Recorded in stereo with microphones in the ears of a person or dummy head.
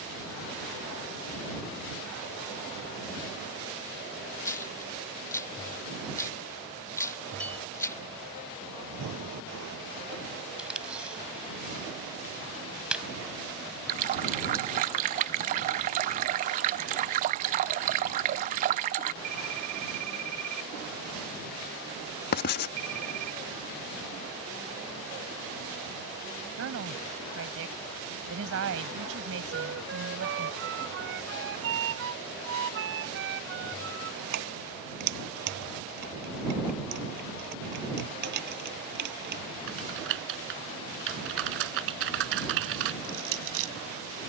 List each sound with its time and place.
4.5 s a dropped coin: 10° left (ahead or behind)
7.4 s a bell: 10° left (ahead or behind)
9.0 s breathing: 90° right
10.6 s tape being pulled: 10° right (ahead or behind)
13.9 s a running tap: 45° right (ahead or behind)
19.2 s a phone ringing: 85° right
22.3 s writing: 50° left (ahead or behind)
26.6 s a woman speaking: 75° right (ahead or behind)
29.5 s a flute: 70° right (ahead or behind)
34.3 s keys jangling: 55° right (ahead or behind)
39.7 s typing on a keyboard: 70° right (ahead or behind)
43.0 s crushing: 75° right (ahead or behind)